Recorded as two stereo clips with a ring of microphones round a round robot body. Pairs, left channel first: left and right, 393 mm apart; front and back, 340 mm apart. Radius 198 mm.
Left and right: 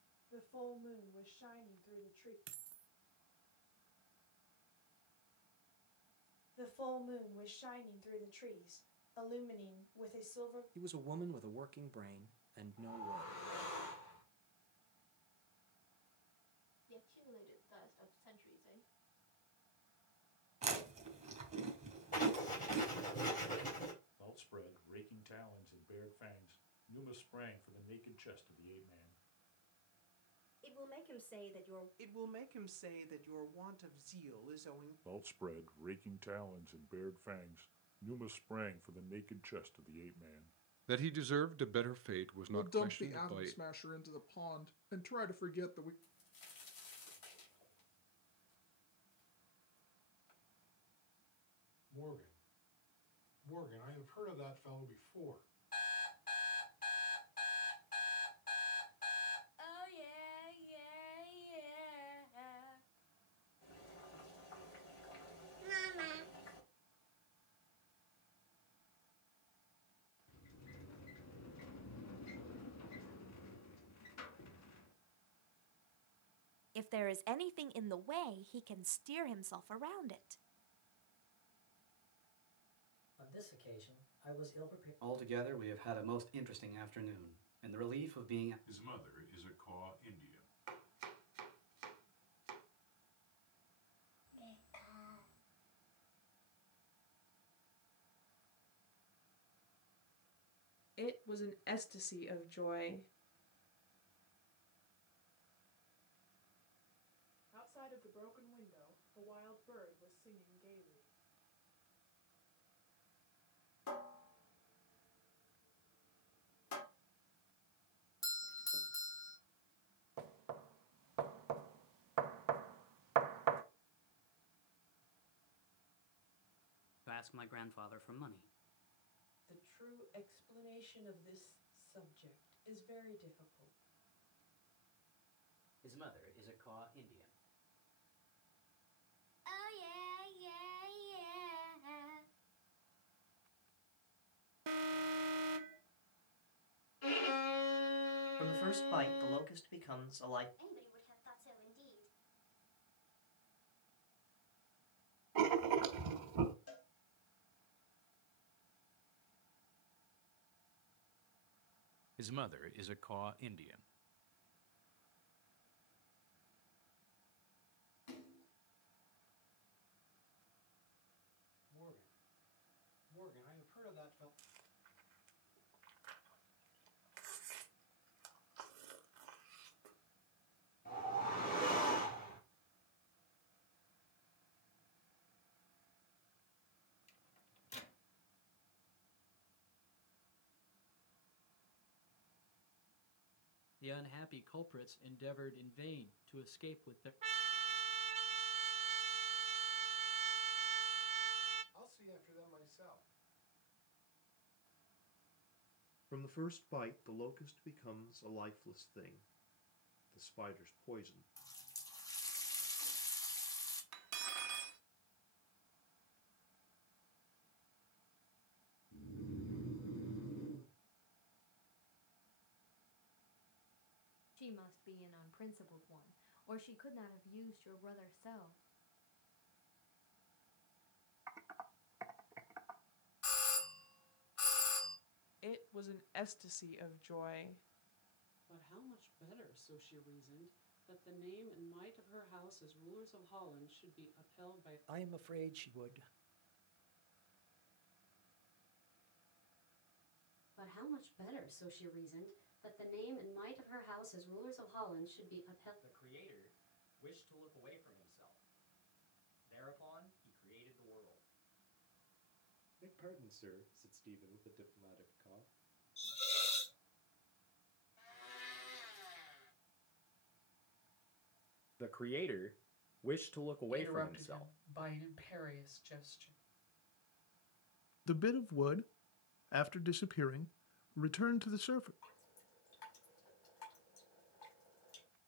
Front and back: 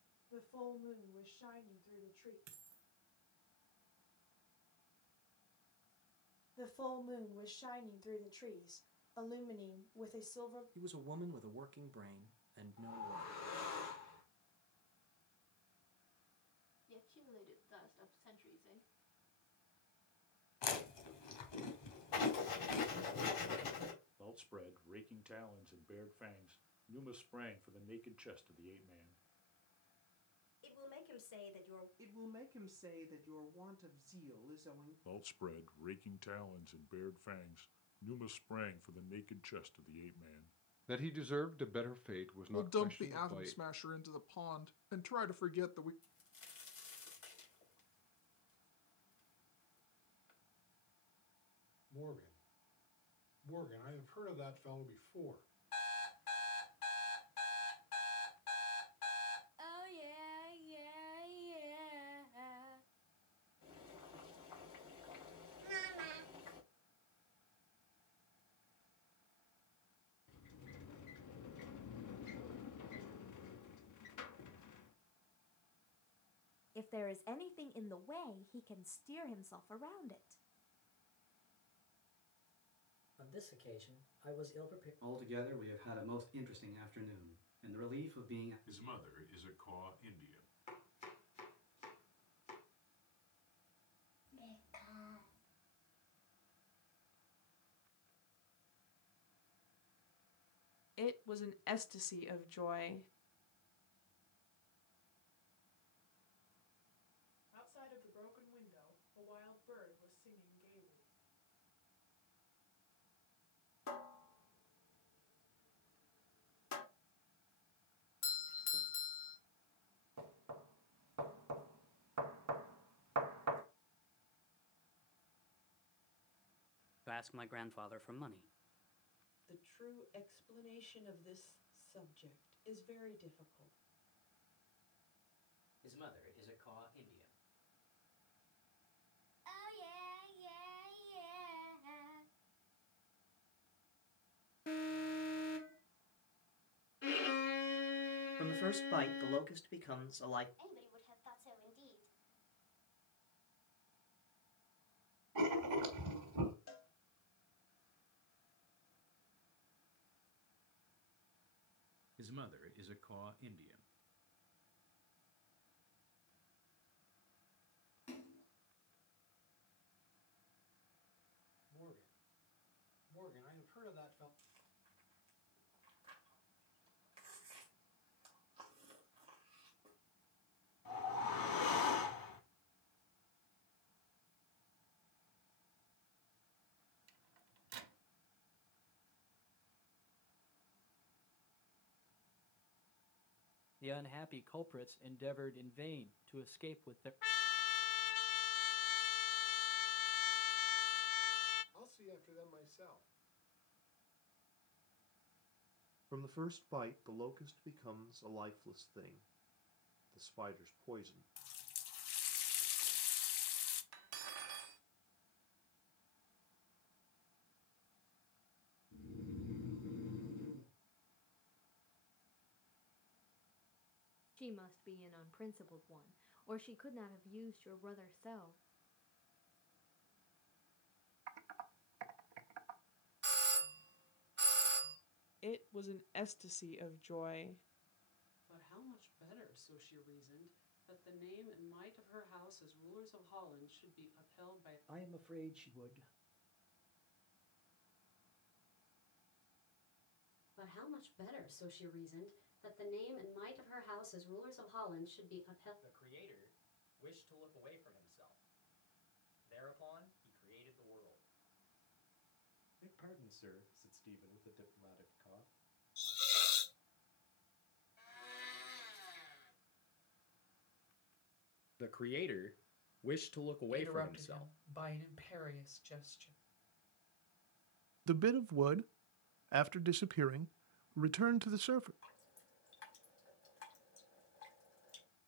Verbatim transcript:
The full moon was shining through the tree. The full moon was shining through the trees, illumining with a silver... He was a woman with a working brain and no work. The accumulated thirst of centuries, eh? Outspread, raking talons and bared fangs, Numa sprang for the naked chest of the ape-man. It will make him say that your... It will make him say that your want of zeal is owing... Outspread, raking talons and bared fangs, Numa sprang for the naked chest of the ape-man. That he deserved a better fate was not we'll questioned by... We'll dump the Atom Smasher into the pond and try to forget that we... Morgan. Morgan, I have heard of that fellow before. Oh, yeah, yeah, yeah. Mama. If there is anything in the way, he can steer himself around it. On this occasion, I was ill-prepared. Altogether, we have had a most interesting afternoon, and the relief of being... His mother is a Kaw Indian. It was an ecstasy of joy. Outside of the broken window, a wild bird was singing gaily. To ask my grandfather for money. The true explanation of this subject is very difficult. His mother is a Kaw Indian. Oh, yeah, yeah, yeah. From the first bite, the locust becomes a light. Anybody would have thought so, indeed. His mother is a Kaw Indian. Morgan. Morgan, I have heard of that fellow. The unhappy culprits endeavored in vain to escape with their... I'll see after them myself. From the first bite, the locust becomes a lifeless thing. The spider's poison. She must be an unprincipled one, or she could not have used your brother so. It was an ecstasy of joy. But how much better, so she reasoned, that the name and might of her house as rulers of Holland should be upheld by... I am afraid she would. But how much better, so she reasoned, that the name and might of her house as rulers of Holland should be upheld. The Creator wished to look away from himself. Thereupon, he created the world. Beg pardon, sir, said Stephen with a diplomatic cough. The Creator wished to look away from himself. By an imperious gesture. The bit of wood, after disappearing, returned to the surface.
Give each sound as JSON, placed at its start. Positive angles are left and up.
{"t": 0.3, "sound": "a woman speaking", "azimuth_deg": 35, "distance_m": 4.0}
{"t": 2.5, "sound": "a dropped coin", "azimuth_deg": -130, "distance_m": 1.1}
{"t": 6.6, "sound": "a woman speaking", "azimuth_deg": 80, "distance_m": 3.0}
{"t": 10.8, "sound": "a man speaking", "azimuth_deg": -140, "distance_m": 1.0}
{"t": 12.8, "sound": "a whoosh", "azimuth_deg": 40, "distance_m": 3.0}
{"t": 16.9, "sound": "a woman speaking", "azimuth_deg": 55, "distance_m": 5.5}
{"t": 20.6, "sound": "chewing", "azimuth_deg": -15, "distance_m": 3.5}
{"t": 22.1, "sound": "writing", "azimuth_deg": 20, "distance_m": 4.5}
{"t": 24.2, "sound": "a man speaking", "azimuth_deg": 95, "distance_m": 1.6}
{"t": 30.6, "sound": "a woman speaking", "azimuth_deg": 5, "distance_m": 3.0}
{"t": 32.0, "sound": "a woman speaking", "azimuth_deg": -100, "distance_m": 1.7}
{"t": 35.0, "sound": "a man speaking", "azimuth_deg": -10, "distance_m": 0.8}
{"t": 40.9, "sound": "a man speaking", "azimuth_deg": -95, "distance_m": 0.6}
{"t": 42.5, "sound": "a woman speaking", "azimuth_deg": 25, "distance_m": 0.8}
{"t": 46.0, "sound": "a crack", "azimuth_deg": 55, "distance_m": 5.5}
{"t": 51.9, "sound": "a man speaking", "azimuth_deg": 55, "distance_m": 4.0}
{"t": 55.7, "sound": "an alarm clock", "azimuth_deg": 20, "distance_m": 4.5}
{"t": 59.6, "sound": "singing", "azimuth_deg": 100, "distance_m": 1.9}
{"t": 63.6, "sound": "boiling", "azimuth_deg": 35, "distance_m": 6.5}
{"t": 65.6, "sound": "a child speaking", "azimuth_deg": -150, "distance_m": 1.0}
{"t": 70.3, "sound": "a sliding door", "azimuth_deg": 40, "distance_m": 1.2}
{"t": 76.8, "sound": "a woman speaking", "azimuth_deg": -80, "distance_m": 0.6}
{"t": 83.2, "sound": "a man speaking", "azimuth_deg": 55, "distance_m": 3.0}
{"t": 85.0, "sound": "a man speaking", "azimuth_deg": -120, "distance_m": 1.7}
{"t": 88.7, "sound": "a man speaking", "azimuth_deg": 50, "distance_m": 6.5}
{"t": 90.7, "sound": "chopping", "azimuth_deg": -75, "distance_m": 2.5}
{"t": 94.3, "sound": "a child speaking", "azimuth_deg": 65, "distance_m": 3.5}
{"t": 101.0, "sound": "a woman speaking", "azimuth_deg": 25, "distance_m": 1.4}
{"t": 107.5, "sound": "a woman speaking", "azimuth_deg": 5, "distance_m": 3.5}
{"t": 113.9, "sound": "a cupboard door", "azimuth_deg": 40, "distance_m": 2.5}
{"t": 118.2, "sound": "a doorbell", "azimuth_deg": 15, "distance_m": 1.7}
{"t": 120.2, "sound": "knocking", "azimuth_deg": -130, "distance_m": 1.2}
{"t": 127.1, "sound": "a man speaking", "azimuth_deg": 90, "distance_m": 0.7}
{"t": 129.5, "sound": "a woman speaking", "azimuth_deg": 70, "distance_m": 4.5}
{"t": 135.8, "sound": "a man speaking", "azimuth_deg": 5, "distance_m": 3.5}
{"t": 139.4, "sound": "singing", "azimuth_deg": -140, "distance_m": 1.5}
{"t": 144.7, "sound": "an alarm", "azimuth_deg": -60, "distance_m": 1.5}
{"t": 147.0, "sound": "a violin", "azimuth_deg": 55, "distance_m": 4.5}
{"t": 148.4, "sound": "a man speaking", "azimuth_deg": 55, "distance_m": 2.5}
{"t": 150.6, "sound": "a woman speaking", "azimuth_deg": 35, "distance_m": 7.0}
{"t": 155.3, "sound": "writing", "azimuth_deg": -135, "distance_m": 1.9}
{"t": 156.7, "sound": "a cowbell", "azimuth_deg": 40, "distance_m": 1.9}
{"t": 162.2, "sound": "a man speaking", "azimuth_deg": -120, "distance_m": 0.5}
{"t": 168.1, "sound": "a splash", "azimuth_deg": 70, "distance_m": 5.0}
{"t": 171.7, "sound": "a man speaking", "azimuth_deg": 50, "distance_m": 5.0}
{"t": 174.4, "sound": "chewing", "azimuth_deg": -105, "distance_m": 1.6}
{"t": 180.8, "sound": "a whoosh", "azimuth_deg": 20, "distance_m": 2.5}
{"t": 187.1, "sound": "a microwave", "azimuth_deg": 165, "distance_m": 1.2}
{"t": 193.8, "sound": "a man speaking", "azimuth_deg": 80, "distance_m": 0.9}
{"t": 197.2, "sound": "a trumpet", "azimuth_deg": -15, "distance_m": 0.6}
{"t": 201.7, "sound": "a man speaking", "azimuth_deg": 70, "distance_m": 3.5}
{"t": 206.1, "sound": "a man speaking", "azimuth_deg": 120, "distance_m": 0.9}
{"t": 211.4, "sound": "a running tap", "azimuth_deg": 10, "distance_m": 1.0}
{"t": 213.9, "sound": "cutlery clinking", "azimuth_deg": -140, "distance_m": 1.6}
{"t": 218.9, "sound": "snoring", "azimuth_deg": 40, "distance_m": 3.5}
{"t": 224.4, "sound": "a woman speaking", "azimuth_deg": 85, "distance_m": 1.3}
{"t": 231.3, "sound": "typing on a keyboard", "azimuth_deg": -175, "distance_m": 0.9}
{"t": 233.2, "sound": "a doorbell", "azimuth_deg": 130, "distance_m": 1.7}
{"t": 235.4, "sound": "a woman speaking", "azimuth_deg": 70, "distance_m": 0.8}
{"t": 238.5, "sound": "a woman speaking", "azimuth_deg": 15, "distance_m": 3.0}
{"t": 244.9, "sound": "a man speaking", "azimuth_deg": -90, "distance_m": 1.0}
{"t": 250.6, "sound": "a woman speaking", "azimuth_deg": 40, "distance_m": 4.5}
{"t": 255.8, "sound": "a man speaking", "azimuth_deg": 40, "distance_m": 4.5}
{"t": 262.8, "sound": "a man speaking", "azimuth_deg": -20, "distance_m": 2.5}
{"t": 266.0, "sound": "a hiss", "azimuth_deg": 15, "distance_m": 0.9}
{"t": 268.0, "sound": "a blender", "azimuth_deg": 60, "distance_m": 4.0}
{"t": 271.8, "sound": "a man speaking", "azimuth_deg": 10, "distance_m": 0.7}
{"t": 273.7, "sound": "a woman speaking", "azimuth_deg": 70, "distance_m": 4.0}
{"t": 278.1, "sound": "a man speaking", "azimuth_deg": 140, "distance_m": 0.5}
{"t": 282.0, "sound": "dripping", "azimuth_deg": 50, "distance_m": 5.0}